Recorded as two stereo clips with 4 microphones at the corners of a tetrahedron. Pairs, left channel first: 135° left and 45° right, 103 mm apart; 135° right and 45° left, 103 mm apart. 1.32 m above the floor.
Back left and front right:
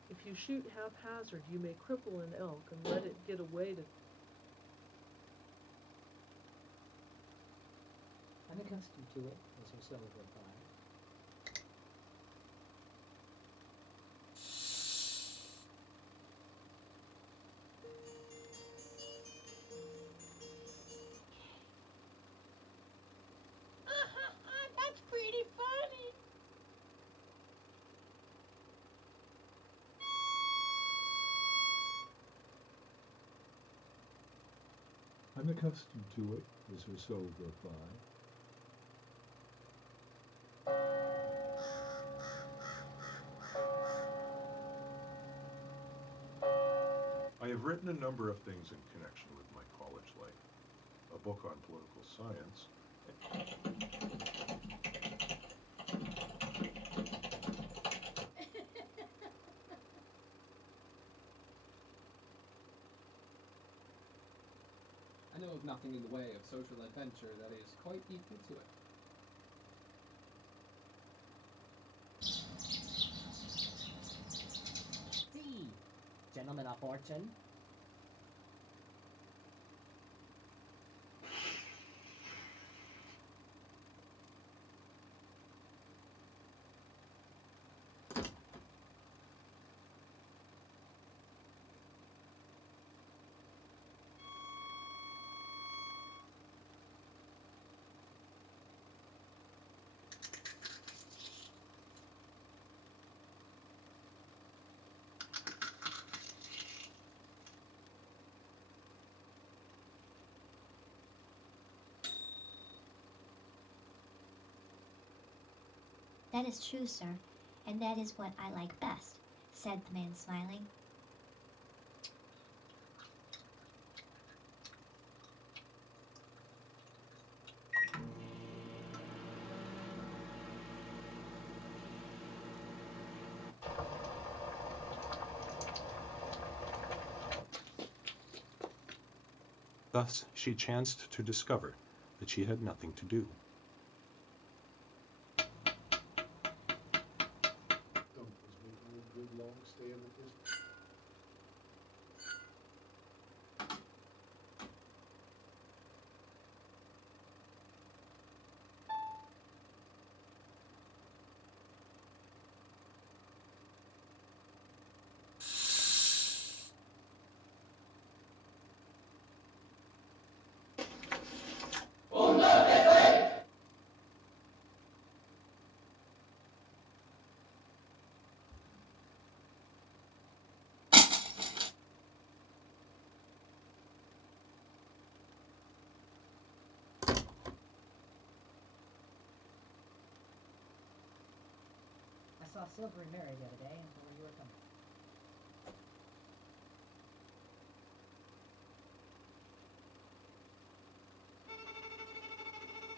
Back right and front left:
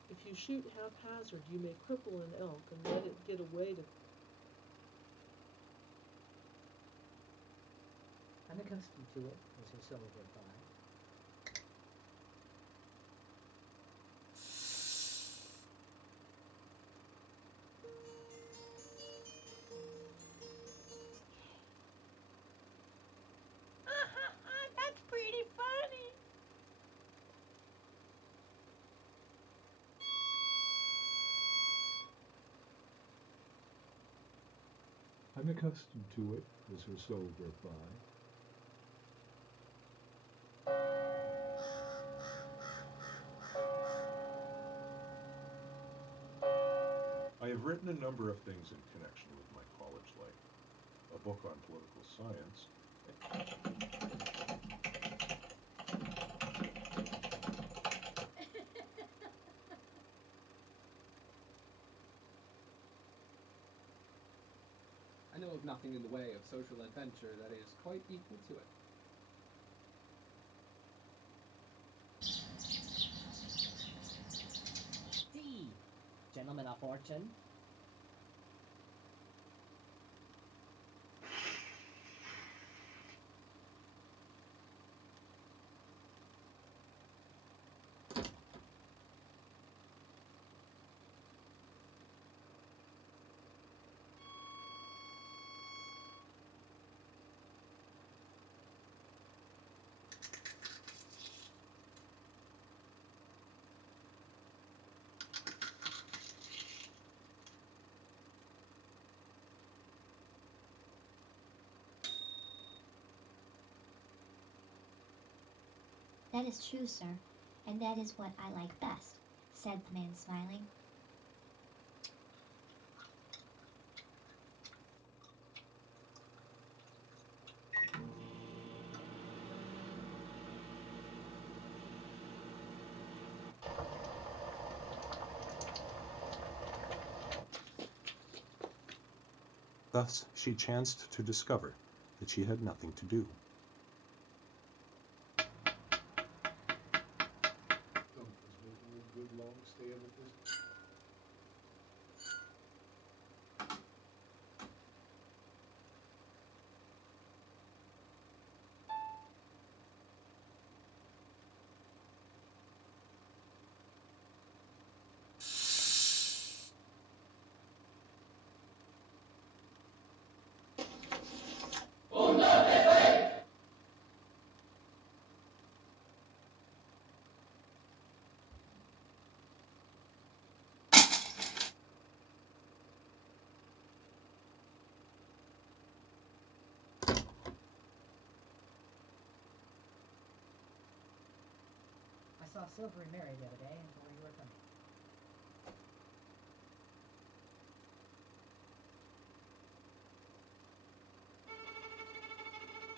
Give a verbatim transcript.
If you shoot haphazard, you may cripple an elk and let it get away to... I'm accustomed to it, as a soldier by. That's pretty funny. I'm accustomed to it, as her soul replied. I have written a number of things in connection with my college life. A book on political science, I know of nothing in the way of social adventure that is quite equal to it. D. Gentlemen of fortune. That is true, sir, and that is what I like best, said the man, smiling. Thus she chanced to discover that she had nothing to do. Dump was making a good long stand at this. I saw Silver and Mary the other day and told her you were coming.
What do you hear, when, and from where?
0.1 s a woman speaking: 120° right, 0.6 m
2.8 s dishes clattering: 115° left, 1.0 m
8.5 s a man speaking: 125° left, 2 m
11.5 s a finger snap: 10° right, 1.0 m
14.3 s a hiss: 105° left, 1.6 m
17.8 s a guitar: 90° left, 2.5 m
21.3 s whispering: 75° left, 2.5 m
23.9 s laughter: 65° right, 0.7 m
30.0 s a violin: 30° left, 1.2 m
35.4 s a man speaking: 125° left, 1.5 m
40.7 s a bell: straight behind, 0.5 m
47.4 s a man speaking: 40° left, 1.4 m
53.2 s typing on a keyboard: 135° left, 1.4 m
58.4 s a giggle: 80° left, 2.5 m
65.3 s a man speaking: 120° left, 1.5 m
72.2 s a bird: straight ahead, 2 m
75.3 s a man speaking: 15° left, 0.6 m
81.2 s laughter: 115° left, 0.8 m
88.1 s tearing paper: 70° left, 1.0 m
94.2 s a violin: 100° right, 1.0 m
100.1 s a crack: 90° left, 2.0 m
105.2 s a crack: 25° left, 1.4 m
112.0 s a microwave: 5° right, 0.9 m
116.3 s a woman speaking: 45° left, 2.0 m
122.0 s chewing: 95° left, 2.0 m
127.7 s a microwave: 45° left, 1.3 m
133.6 s boiling: 70° left, 2.5 m
137.5 s running footsteps: 90° left, 1.9 m; by 139.0 s 55° right, 1.3 m
139.9 s a man speaking: 155° right, 0.5 m
145.4 s ticking: 120° left, 0.6 m
148.1 s a man speaking: 95° left, 2.5 m
150.4 s a clink: 30° left, 0.7 m
153.6 s a cupboard door: 95° left, 1.2 m
158.9 s a piano: 20° left, 1.4 m
165.4 s a hiss: 15° left, 1.2 m
170.8 s chewing: 55° left, 1.3 m
172.1 s a shout: 85° left, 2.0 m
178.5 s a splash: 45° left, 1.6 m
180.9 s breaking glass: 50° right, 0.8 m
187.0 s tearing paper: 90° right, 0.6 m
192.4 s a man speaking: straight ahead, 1.8 m
195.6 s a whoosh: 85° left, 1.5 m
201.5 s a violin: 10° left, 1.4 m